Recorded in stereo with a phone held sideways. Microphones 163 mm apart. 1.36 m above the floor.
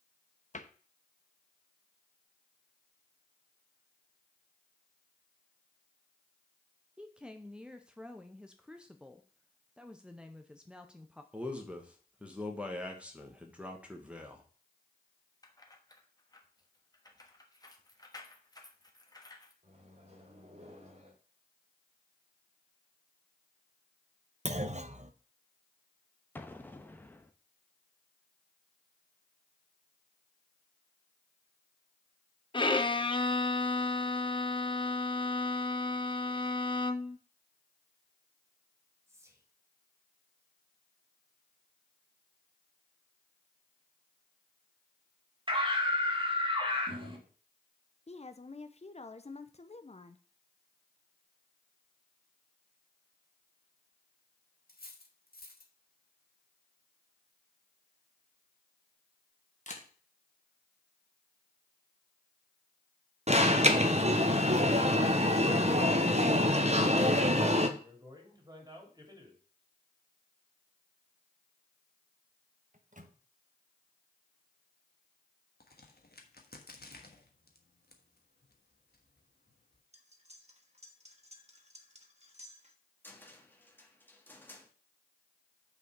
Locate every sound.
0.5 s a cupboard door: 50° left (ahead or behind), 0.8 m
7.0 s a woman speaking: 5° right (ahead or behind), 0.6 m
11.3 s a man speaking: 10° right (ahead or behind), 1.3 m
15.4 s keys jangling: 25° left (ahead or behind), 1.2 m
19.6 s a microwave: 40° right (ahead or behind), 2.5 m
24.4 s a clunk: 45° right (ahead or behind), 0.6 m
26.4 s an explosion: 10° left (ahead or behind), 0.8 m
32.5 s a violin: 30° left (ahead or behind), 0.6 m
39.1 s whispering: 15° right (ahead or behind), 2 m
45.5 s a scream: 30° right (ahead or behind), 2.5 m
48.1 s a woman speaking: 40° left (ahead or behind), 0.6 m
54.7 s cutlery clinking: 70° left (ahead or behind), 1.6 m
59.7 s a camera shutter: 50° left (ahead or behind), 1.6 m
63.3 s an alarm: 45° right (ahead or behind), 1.0 m
67.8 s a man speaking: 25° right (ahead or behind), 3 m
72.7 s a microwave: 50° right (ahead or behind), 1.0 m
75.6 s a crack: 75° left (ahead or behind), 1.4 m
79.9 s cutlery clinking: 45° right (ahead or behind), 1.3 m
83.0 s a cupboard door: 10° left (ahead or behind), 1.4 m